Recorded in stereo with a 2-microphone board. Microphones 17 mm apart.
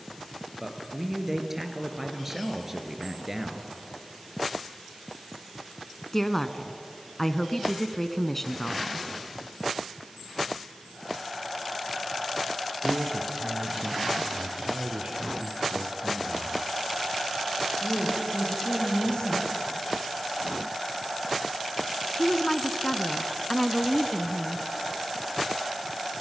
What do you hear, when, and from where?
0.6 s a man speaking: 15° right (ahead or behind), 3 m
6.1 s a woman speaking: 15° left (ahead or behind), 1.2 m
12.8 s a man speaking: 70° right (ahead or behind), 3 m
17.8 s a woman speaking: 60° left (ahead or behind), 6 m
22.2 s a woman speaking: 20° left (ahead or behind), 1.1 m